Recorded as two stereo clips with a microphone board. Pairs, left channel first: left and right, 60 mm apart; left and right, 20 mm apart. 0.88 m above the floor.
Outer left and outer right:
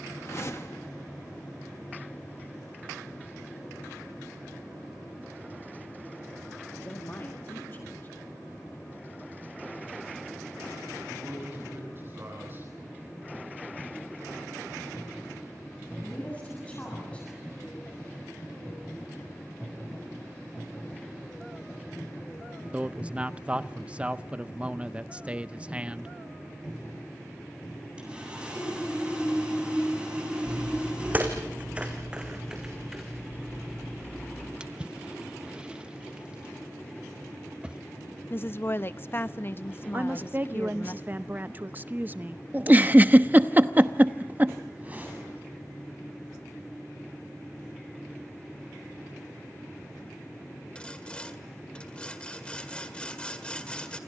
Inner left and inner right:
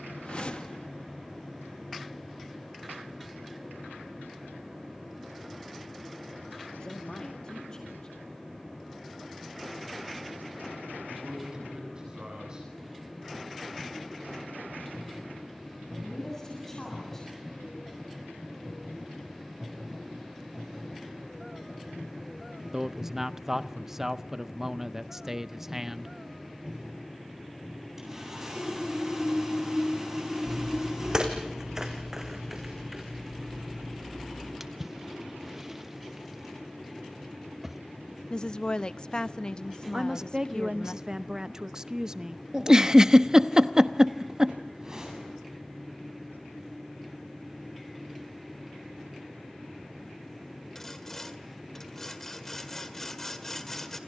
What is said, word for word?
Though it was not thought of himself, but of Mona that stayed his hand. Missus Roylake's fascinating smile. I must beg you and Missus Van Brandt to excuse me.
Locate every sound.
0.2 s a whoosh: 50° left (ahead or behind), 1.5 m
6.8 s a man speaking: 40° left (ahead or behind), 2 m
11.1 s a man speaking: 40° right (ahead or behind), 8.5 m
16.0 s a woman speaking: 20° left (ahead or behind), 8 m
22.7 s a man speaking: 20° right (ahead or behind), 0.5 m
28.0 s sawing: 15° right (ahead or behind), 8.5 m
30.5 s footsteps: 40° right (ahead or behind), 3 m; by 34.5 s 5° left (ahead or behind), 6 m
34.6 s a splash: 20° right (ahead or behind), 1.2 m
38.3 s a woman speaking: 35° left (ahead or behind), 0.6 m
39.9 s a woman speaking: 35° right (ahead or behind), 0.7 m
42.5 s a giggle: 30° right (ahead or behind), 0.8 m
44.7 s a whoosh: 25° right (ahead or behind), 8 m
50.8 s sawing: 20° left (ahead or behind), 1.8 m